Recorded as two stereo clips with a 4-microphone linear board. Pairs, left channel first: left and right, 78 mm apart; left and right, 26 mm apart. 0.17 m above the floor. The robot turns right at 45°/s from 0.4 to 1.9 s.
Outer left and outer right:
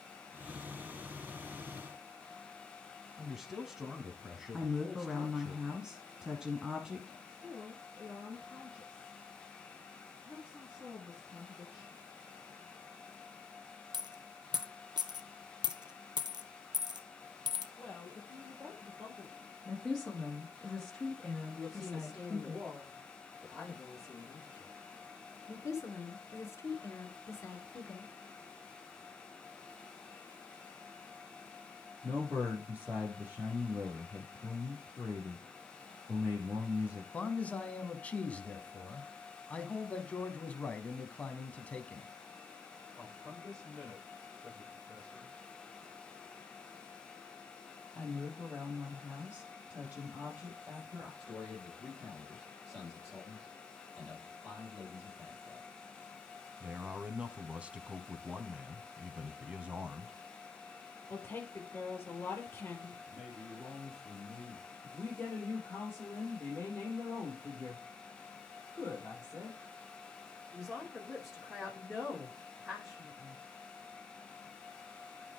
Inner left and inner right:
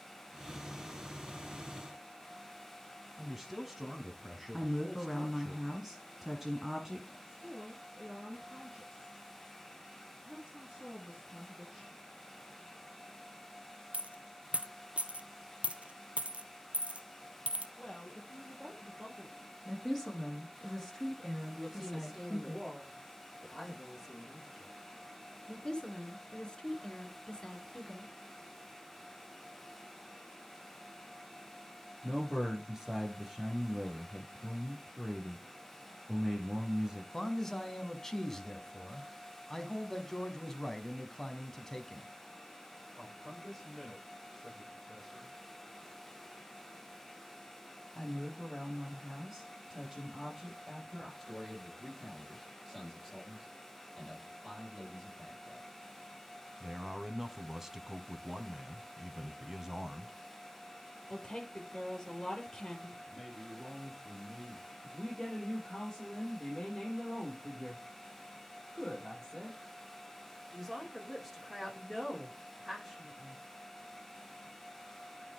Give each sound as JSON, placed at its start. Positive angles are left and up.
{"t": 3.2, "sound": "a man speaking", "side_deg": -5, "distance_m": 1.2}
{"t": 4.5, "sound": "a woman speaking", "side_deg": -10, "distance_m": 1.4}
{"t": 7.2, "sound": "a woman speaking", "side_deg": -15, "distance_m": 3.0}
{"t": 13.9, "sound": "a dropped coin", "side_deg": -70, "distance_m": 0.8}
{"t": 17.8, "sound": "a woman speaking", "side_deg": 10, "distance_m": 3.5}
{"t": 19.6, "sound": "a woman speaking", "side_deg": 5, "distance_m": 6.0}
{"t": 21.6, "sound": "a woman speaking", "side_deg": 0, "distance_m": 7.0}
{"t": 25.5, "sound": "a woman speaking", "side_deg": 40, "distance_m": 2.5}
{"t": 32.0, "sound": "a man speaking", "side_deg": -20, "distance_m": 5.5}
{"t": 37.1, "sound": "a man speaking", "side_deg": 20, "distance_m": 1.1}
{"t": 43.0, "sound": "a man speaking", "side_deg": 5, "distance_m": 8.0}
{"t": 48.0, "sound": "a woman speaking", "side_deg": -20, "distance_m": 5.0}
{"t": 51.2, "sound": "a man speaking", "side_deg": 0, "distance_m": 6.0}
{"t": 56.6, "sound": "a man speaking", "side_deg": -15, "distance_m": 1.0}
{"t": 61.1, "sound": "a woman speaking", "side_deg": 25, "distance_m": 4.5}
{"t": 63.1, "sound": "a man speaking", "side_deg": -5, "distance_m": 4.5}
{"t": 64.8, "sound": "a woman speaking", "side_deg": 15, "distance_m": 5.5}
{"t": 70.5, "sound": "a woman speaking", "side_deg": -5, "distance_m": 8.0}